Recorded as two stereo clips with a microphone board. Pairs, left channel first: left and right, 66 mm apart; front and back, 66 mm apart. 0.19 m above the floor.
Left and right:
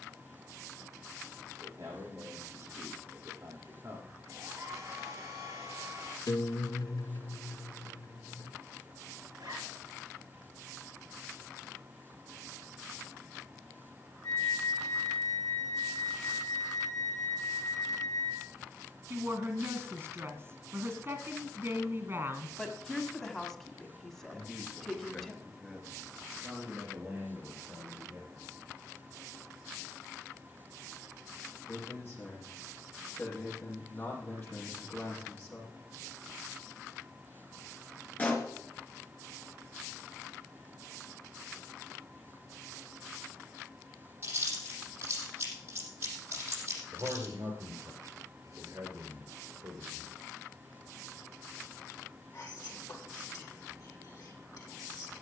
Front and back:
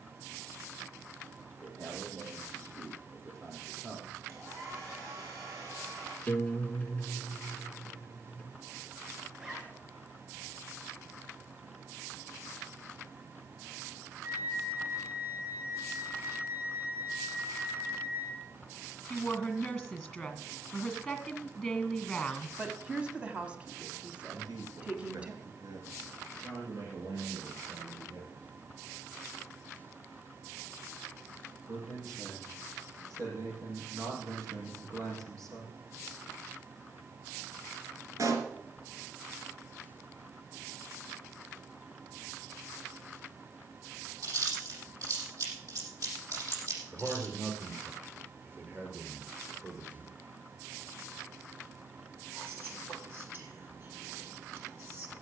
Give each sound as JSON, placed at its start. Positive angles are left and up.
{"t": 1.6, "sound": "a man speaking", "azimuth_deg": -145, "distance_m": 8.5}
{"t": 4.3, "sound": "a hair dryer", "azimuth_deg": -140, "distance_m": 5.5}
{"t": 6.3, "sound": "a guitar", "azimuth_deg": 65, "distance_m": 0.9}
{"t": 9.3, "sound": "a zipper", "azimuth_deg": -105, "distance_m": 6.5}
{"t": 14.2, "sound": "a flute", "azimuth_deg": 120, "distance_m": 3.0}
{"t": 19.1, "sound": "a woman speaking", "azimuth_deg": -85, "distance_m": 1.9}
{"t": 22.6, "sound": "a woman speaking", "azimuth_deg": 160, "distance_m": 1.5}
{"t": 24.3, "sound": "a man speaking", "azimuth_deg": 165, "distance_m": 3.5}
{"t": 26.3, "sound": "a man speaking", "azimuth_deg": -160, "distance_m": 5.0}
{"t": 31.7, "sound": "a man speaking", "azimuth_deg": 150, "distance_m": 6.5}
{"t": 38.2, "sound": "a pop", "azimuth_deg": 150, "distance_m": 3.0}
{"t": 44.2, "sound": "chewing", "azimuth_deg": -145, "distance_m": 6.5}
{"t": 46.9, "sound": "a man speaking", "azimuth_deg": -125, "distance_m": 4.0}
{"t": 52.3, "sound": "whispering", "azimuth_deg": 120, "distance_m": 6.0}